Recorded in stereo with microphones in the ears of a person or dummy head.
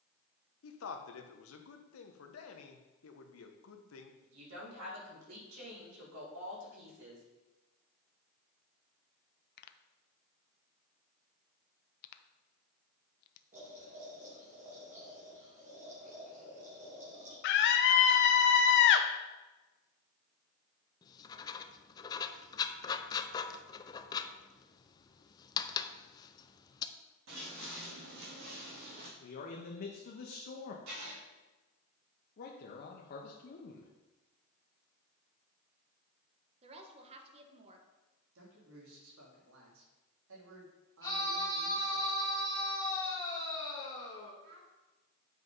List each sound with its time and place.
0.6 s a man speaking: 75° left (ahead or behind), 1.1 m
4.2 s a woman speaking: 85° right, 4 m
9.6 s a pop: 55° left (ahead or behind), 0.6 m
13.5 s boiling: 40° right (ahead or behind), 4 m
17.4 s a scream: 60° left (ahead or behind), 0.8 m
21.0 s writing: 25° left (ahead or behind), 0.7 m
27.3 s footsteps: 75° right (ahead or behind), 5 m; by 29.1 s 50° right (ahead or behind), 3.5 m
29.2 s a man speaking: 45° left (ahead or behind), 1.1 m
30.9 s writing: 70° right (ahead or behind), 3.5 m
32.4 s a man speaking: 60° left (ahead or behind), 1.2 m
36.6 s a woman speaking: 35° right (ahead or behind), 1.6 m
38.4 s a man speaking: 70° right (ahead or behind), 3 m
41.0 s a scream: 15° left (ahead or behind), 2 m
44.4 s a child speaking: 65° right (ahead or behind), 3.5 m